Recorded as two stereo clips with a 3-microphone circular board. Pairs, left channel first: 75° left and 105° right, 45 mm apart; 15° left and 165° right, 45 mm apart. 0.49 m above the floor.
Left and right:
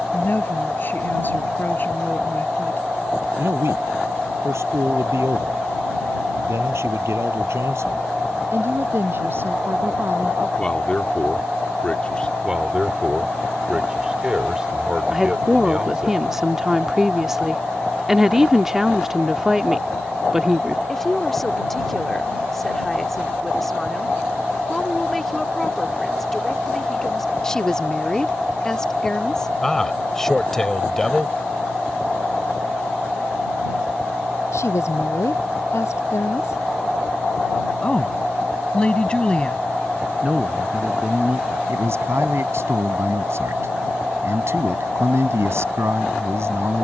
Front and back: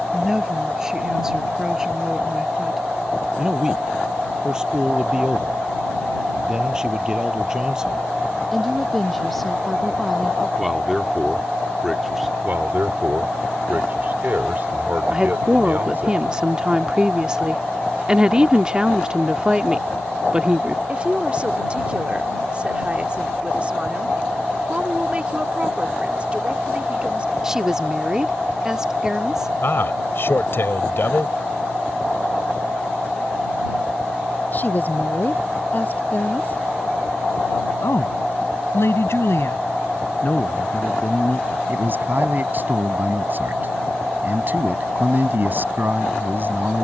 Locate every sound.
0.1 s a woman speaking: 120° left
3.4 s a man speaking: 90° right
8.5 s a woman speaking: 70° right
10.6 s a man speaking: 115° left
12.4 s a man speaking: 170° right
15.1 s a woman speaking: 165° right
20.9 s a woman speaking: 155° left
27.4 s a woman speaking: 135° left
29.6 s a man speaking: 5° right
34.5 s a woman speaking: 65° left
37.8 s a woman speaking: 10° left
40.2 s a man speaking: 35° right
41.7 s a man speaking: 120° right